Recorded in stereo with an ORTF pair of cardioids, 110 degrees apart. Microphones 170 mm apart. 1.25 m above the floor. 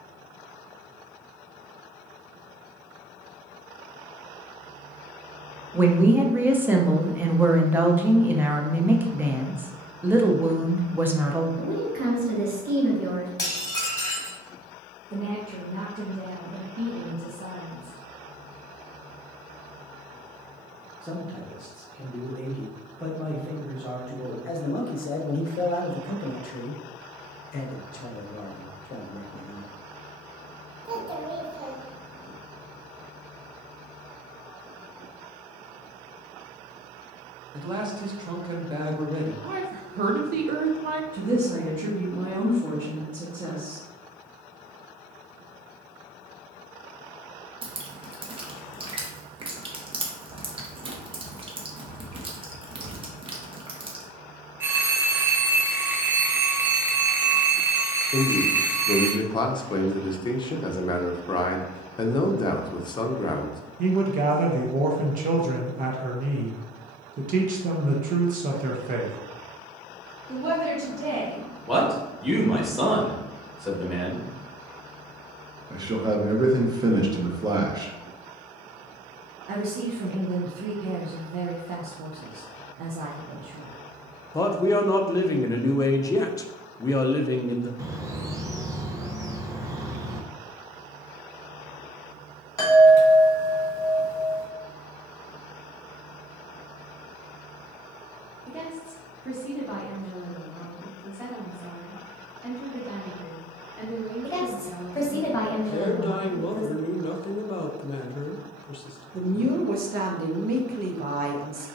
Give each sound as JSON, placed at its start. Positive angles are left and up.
{"t": 5.7, "sound": "a woman speaking", "azimuth_deg": -10, "distance_m": 0.6}
{"t": 11.6, "sound": "a woman speaking", "azimuth_deg": -65, "distance_m": 1.3}
{"t": 13.4, "sound": "dishes clattering", "azimuth_deg": 20, "distance_m": 1.1}
{"t": 15.1, "sound": "a woman speaking", "azimuth_deg": -60, "distance_m": 1.1}
{"t": 21.0, "sound": "a man speaking", "azimuth_deg": 0, "distance_m": 1.0}
{"t": 24.4, "sound": "a man speaking", "azimuth_deg": 60, "distance_m": 0.6}
{"t": 30.9, "sound": "a child speaking", "azimuth_deg": -30, "distance_m": 1.0}
{"t": 37.5, "sound": "a man speaking", "azimuth_deg": -25, "distance_m": 1.1}
{"t": 39.4, "sound": "a woman speaking", "azimuth_deg": -60, "distance_m": 0.6}
{"t": 41.1, "sound": "a woman speaking", "azimuth_deg": -30, "distance_m": 1.3}
{"t": 47.6, "sound": "dripping", "azimuth_deg": -30, "distance_m": 0.9}
{"t": 54.6, "sound": "a phone ringing", "azimuth_deg": -10, "distance_m": 0.7}
{"t": 58.1, "sound": "a man speaking", "azimuth_deg": 25, "distance_m": 0.6}
{"t": 63.8, "sound": "a man speaking", "azimuth_deg": -55, "distance_m": 0.8}
{"t": 70.3, "sound": "a woman speaking", "azimuth_deg": -40, "distance_m": 1.6}
{"t": 71.7, "sound": "a man speaking", "azimuth_deg": 0, "distance_m": 1.3}
{"t": 75.7, "sound": "a man speaking", "azimuth_deg": -25, "distance_m": 0.9}
{"t": 79.5, "sound": "a woman speaking", "azimuth_deg": -65, "distance_m": 0.7}
{"t": 84.3, "sound": "a man speaking", "azimuth_deg": 20, "distance_m": 0.5}
{"t": 87.8, "sound": "a bird", "azimuth_deg": -20, "distance_m": 0.6}
{"t": 92.6, "sound": "a chime", "azimuth_deg": 20, "distance_m": 1.3}
{"t": 98.5, "sound": "a woman speaking", "azimuth_deg": -10, "distance_m": 1.2}
{"t": 104.2, "sound": "a woman speaking", "azimuth_deg": 20, "distance_m": 1.1}
{"t": 105.7, "sound": "a woman speaking", "azimuth_deg": 35, "distance_m": 0.7}
{"t": 109.1, "sound": "a woman speaking", "azimuth_deg": -60, "distance_m": 0.9}